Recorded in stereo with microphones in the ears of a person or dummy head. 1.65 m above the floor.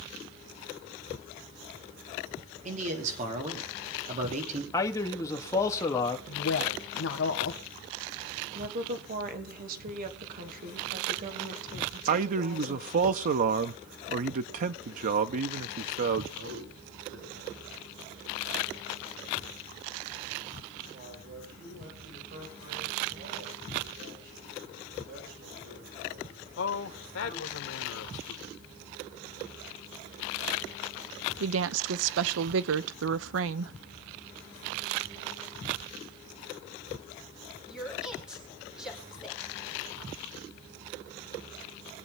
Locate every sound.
2.6 s a man speaking: 40° right (ahead or behind), 3.5 m
4.7 s a man speaking: 20° left (ahead or behind), 2.5 m
6.3 s a woman speaking: 75° left (ahead or behind), 2 m
8.6 s a woman speaking: 50° right (ahead or behind), 2.5 m
12.1 s a man speaking: 50° right (ahead or behind), 0.9 m
16.4 s a man speaking: 75° right (ahead or behind), 5.5 m
20.9 s a man speaking: 60° right (ahead or behind), 9.5 m
26.6 s a man speaking: 75° left (ahead or behind), 1.7 m
31.4 s a woman speaking: 80° right, 0.8 m
37.6 s a woman speaking: 5° right (ahead or behind), 6.5 m